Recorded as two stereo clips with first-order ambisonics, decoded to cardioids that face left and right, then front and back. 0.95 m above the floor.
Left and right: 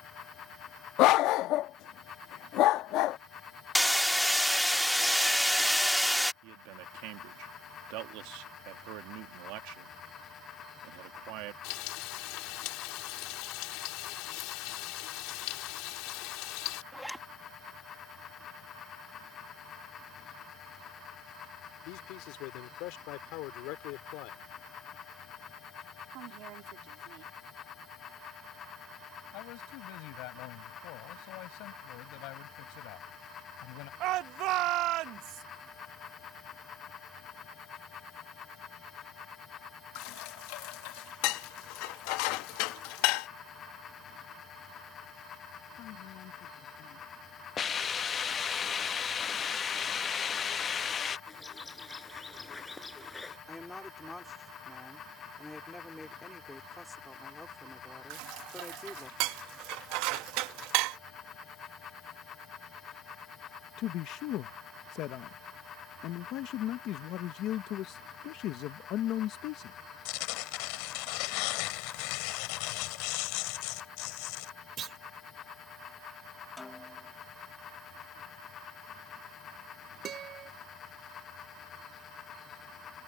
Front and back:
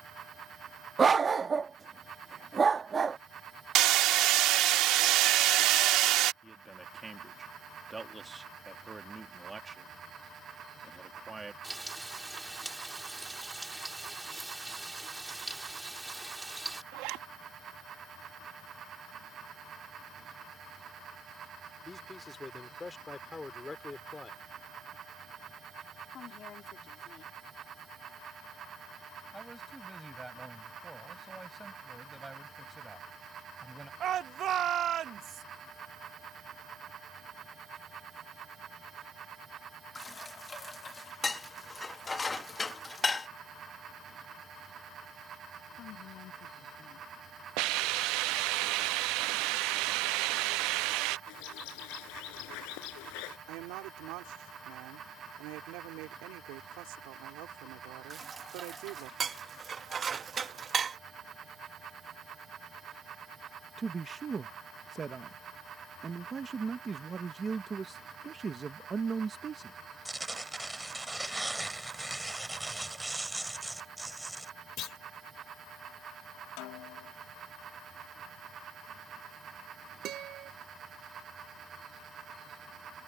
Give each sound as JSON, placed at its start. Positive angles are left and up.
{"t": 1.0, "sound": "a dog barking", "azimuth_deg": 110}
{"t": 3.8, "sound": "hammering", "azimuth_deg": 180}
{"t": 6.4, "sound": "a man speaking", "azimuth_deg": -105}
{"t": 11.6, "sound": "frying", "azimuth_deg": 95}
{"t": 16.9, "sound": "a zipper", "azimuth_deg": 180}
{"t": 21.9, "sound": "a man speaking", "azimuth_deg": 80}
{"t": 26.1, "sound": "a woman speaking", "azimuth_deg": -60}
{"t": 29.3, "sound": "a man speaking", "azimuth_deg": 100}
{"t": 34.0, "sound": "a shout", "azimuth_deg": -125}
{"t": 40.0, "sound": "dishes clattering", "azimuth_deg": 80}
{"t": 45.7, "sound": "a woman speaking", "azimuth_deg": 50}
{"t": 47.6, "sound": "a hiss", "azimuth_deg": 155}
{"t": 51.3, "sound": "a bird", "azimuth_deg": 10}
{"t": 53.5, "sound": "a woman speaking", "azimuth_deg": 170}
{"t": 58.1, "sound": "dishes clattering", "azimuth_deg": -110}
{"t": 63.8, "sound": "a man speaking", "azimuth_deg": 115}
{"t": 70.0, "sound": "tearing paper", "azimuth_deg": 95}
{"t": 74.8, "sound": "a clunk", "azimuth_deg": -40}
{"t": 76.6, "sound": "a snare drum", "azimuth_deg": 10}
{"t": 80.0, "sound": "a guitar", "azimuth_deg": -140}